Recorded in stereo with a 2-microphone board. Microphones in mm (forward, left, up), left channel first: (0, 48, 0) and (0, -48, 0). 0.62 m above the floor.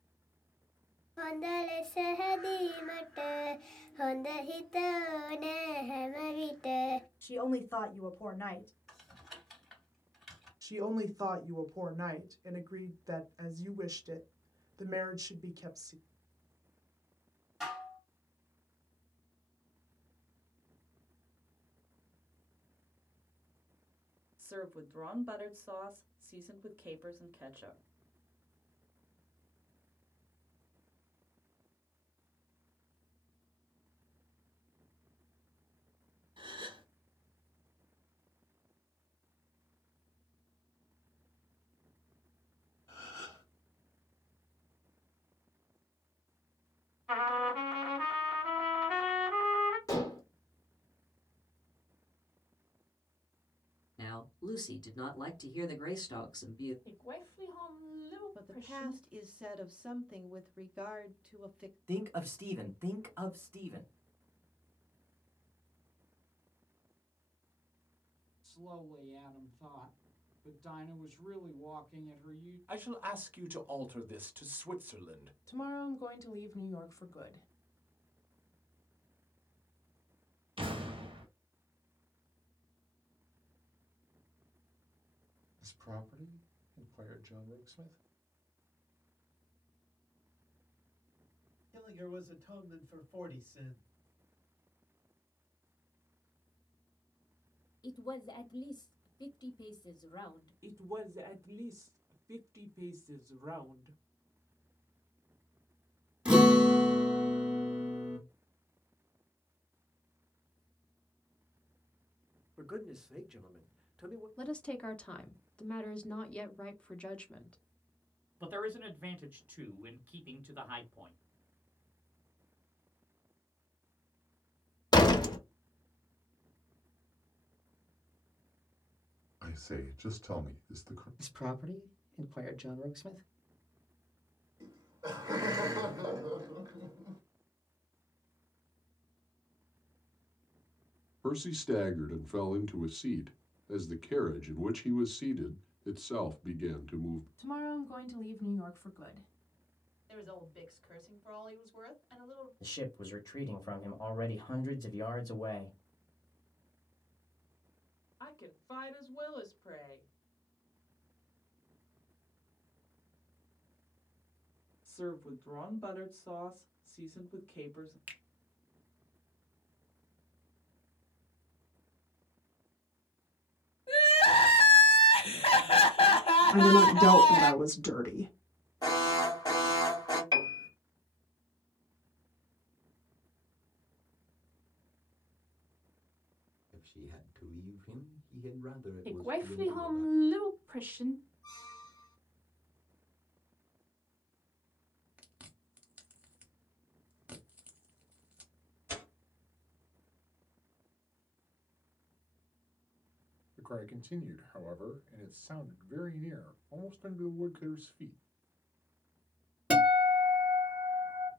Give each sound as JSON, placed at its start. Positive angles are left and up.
{"t": 1.2, "sound": "singing", "side_deg": 5, "distance_m": 0.6}
{"t": 7.2, "sound": "a woman speaking", "side_deg": 25, "distance_m": 0.8}
{"t": 8.9, "sound": "typing on a keyboard", "side_deg": 0, "distance_m": 1.3}
{"t": 10.6, "sound": "a woman speaking", "side_deg": -40, "distance_m": 0.7}
{"t": 17.6, "sound": "dishes clattering", "side_deg": -5, "distance_m": 1.0}
{"t": 24.4, "sound": "a woman speaking", "side_deg": -20, "distance_m": 0.6}
{"t": 36.4, "sound": "a gasp", "side_deg": -60, "distance_m": 0.9}
{"t": 42.9, "sound": "a gasp", "side_deg": 30, "distance_m": 1.3}
{"t": 47.1, "sound": "a trumpet", "side_deg": -10, "distance_m": 1.9}
{"t": 49.9, "sound": "dishes clattering", "side_deg": 35, "distance_m": 1.0}
{"t": 54.0, "sound": "a man speaking", "side_deg": 45, "distance_m": 1.2}
{"t": 56.9, "sound": "a woman speaking", "side_deg": 30, "distance_m": 1.3}
{"t": 58.4, "sound": "a woman speaking", "side_deg": -10, "distance_m": 0.8}
{"t": 61.9, "sound": "a man speaking", "side_deg": -25, "distance_m": 1.0}
{"t": 68.4, "sound": "a woman speaking", "side_deg": 0, "distance_m": 1.4}
{"t": 72.7, "sound": "a man speaking", "side_deg": -20, "distance_m": 0.6}
{"t": 75.5, "sound": "a woman speaking", "side_deg": 35, "distance_m": 0.7}
{"t": 80.6, "sound": "an explosion", "side_deg": -65, "distance_m": 0.8}
{"t": 85.6, "sound": "a man speaking", "side_deg": -35, "distance_m": 0.9}
{"t": 91.7, "sound": "a man speaking", "side_deg": -25, "distance_m": 1.7}
{"t": 97.8, "sound": "a woman speaking", "side_deg": 45, "distance_m": 0.9}
{"t": 100.6, "sound": "a woman speaking", "side_deg": -30, "distance_m": 0.6}
{"t": 106.2, "sound": "a guitar", "side_deg": -10, "distance_m": 1.1}
{"t": 112.6, "sound": "a man speaking", "side_deg": -5, "distance_m": 0.5}
{"t": 114.4, "sound": "a woman speaking", "side_deg": 10, "distance_m": 0.6}
{"t": 118.4, "sound": "a man speaking", "side_deg": -15, "distance_m": 0.8}
{"t": 124.9, "sound": "a door slam", "side_deg": 45, "distance_m": 0.7}
{"t": 129.4, "sound": "a man speaking", "side_deg": -30, "distance_m": 1.2}
{"t": 131.2, "sound": "a man speaking", "side_deg": -5, "distance_m": 0.9}
{"t": 134.6, "sound": "laughter", "side_deg": -30, "distance_m": 1.5}
{"t": 141.2, "sound": "a man speaking", "side_deg": 0, "distance_m": 0.9}
{"t": 147.4, "sound": "a woman speaking", "side_deg": 25, "distance_m": 1.2}
{"t": 150.1, "sound": "a woman speaking", "side_deg": -10, "distance_m": 1.8}
{"t": 152.6, "sound": "a man speaking", "side_deg": 35, "distance_m": 0.7}
{"t": 158.2, "sound": "a woman speaking", "side_deg": 40, "distance_m": 0.9}
{"t": 164.8, "sound": "a woman speaking", "side_deg": 15, "distance_m": 1.2}
{"t": 168.1, "sound": "a finger snap", "side_deg": -15, "distance_m": 0.7}
{"t": 173.9, "sound": "crying", "side_deg": 90, "distance_m": 0.6}
{"t": 176.5, "sound": "a woman speaking", "side_deg": 25, "distance_m": 1.1}
{"t": 178.8, "sound": "an alarm", "side_deg": 40, "distance_m": 1.1}
{"t": 180.3, "sound": "a piano", "side_deg": -45, "distance_m": 1.4}
{"t": 186.7, "sound": "a man speaking", "side_deg": -20, "distance_m": 1.6}
{"t": 189.1, "sound": "a woman speaking", "side_deg": -20, "distance_m": 0.7}
{"t": 191.4, "sound": "a squeak", "side_deg": 45, "distance_m": 0.8}
{"t": 195.2, "sound": "chewing", "side_deg": -15, "distance_m": 0.8}
{"t": 198.9, "sound": "tearing paper", "side_deg": -25, "distance_m": 1.4}
{"t": 203.6, "sound": "a man speaking", "side_deg": -15, "distance_m": 0.8}
{"t": 209.7, "sound": "a guitar", "side_deg": -10, "distance_m": 1.2}